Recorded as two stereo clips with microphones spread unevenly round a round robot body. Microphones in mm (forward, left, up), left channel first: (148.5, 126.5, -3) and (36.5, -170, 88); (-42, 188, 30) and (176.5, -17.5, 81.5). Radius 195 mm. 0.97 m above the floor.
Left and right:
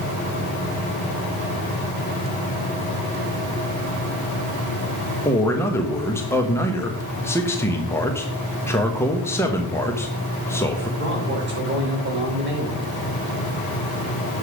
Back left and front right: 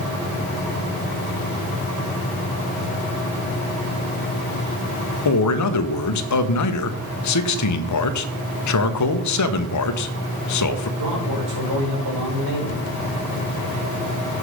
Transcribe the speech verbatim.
Or in other words, of niter, sixteen parts, charcoal, seven parts, sulfur.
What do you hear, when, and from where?
5.2 s a man speaking: 145° left, 0.9 m
11.0 s a man speaking: 50° right, 4.5 m